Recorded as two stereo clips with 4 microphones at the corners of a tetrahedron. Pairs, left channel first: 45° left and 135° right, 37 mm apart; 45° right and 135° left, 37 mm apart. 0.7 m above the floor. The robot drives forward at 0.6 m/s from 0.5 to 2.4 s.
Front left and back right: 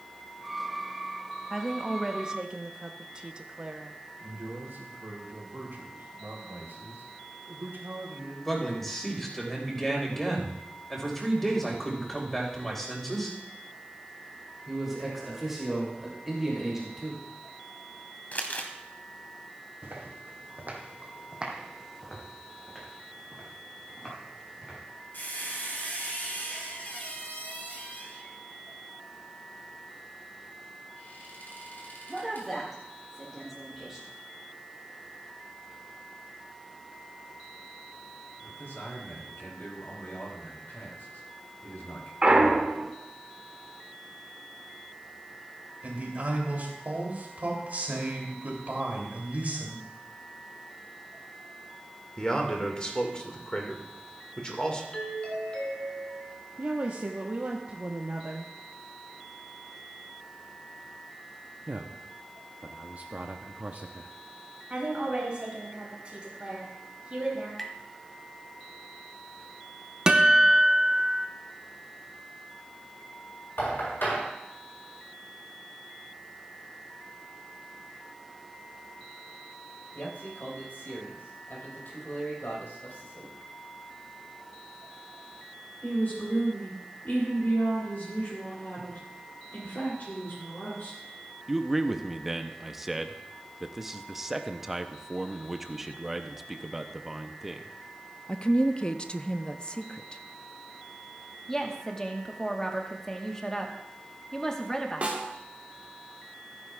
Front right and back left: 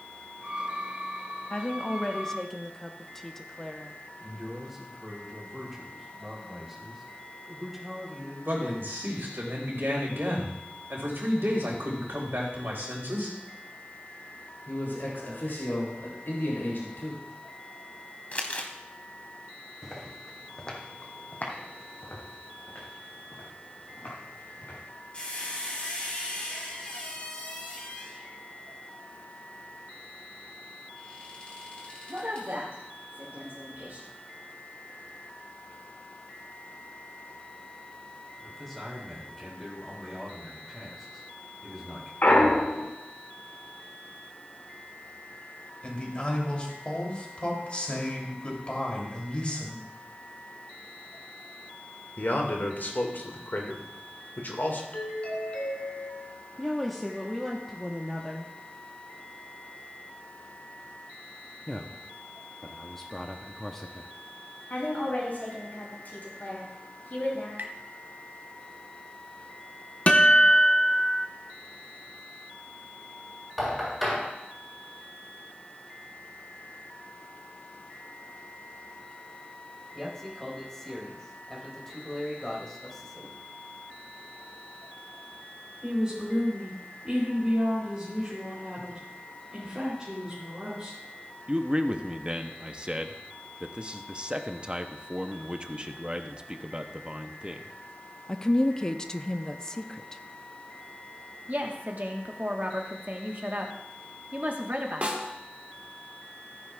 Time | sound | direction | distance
1.5 | a woman speaking | 45° right | 0.9 m
4.2 | a man speaking | 135° right | 4 m
8.4 | a man speaking | 125° left | 4 m
14.7 | a man speaking | 55° right | 3 m
18.3 | crumpling | 10° left | 1.1 m
19.8 | footsteps | 140° right | 2.5 m
25.1 | a squeak | 15° left | 3 m
32.1 | a woman speaking | 135° left | 1.9 m
38.4 | a man speaking | 45° left | 3 m
42.2 | a clunk | 80° right | 1.3 m
45.8 | a man speaking | 100° right | 3 m
52.2 | a man speaking | 20° right | 1.8 m
54.9 | a doorbell | 10° right | 2.5 m
56.6 | a woman speaking | 130° right | 0.8 m
61.7 | a man speaking | 120° right | 0.7 m
64.7 | a woman speaking | 80° right | 4 m
67.6 | tapping | 120° left | 1.0 m
70.1 | a guitar | 75° right | 0.8 m
73.6 | knocking | 45° left | 5.5 m
80.0 | a man speaking | 35° left | 4 m
85.8 | a woman speaking | 65° left | 2.5 m
91.5 | a man speaking | 155° left | 0.6 m
98.3 | a woman speaking | 5° left | 0.6 m
101.5 | a woman speaking | 115° left | 1.1 m
105.0 | a snare drum | straight behind | 1.8 m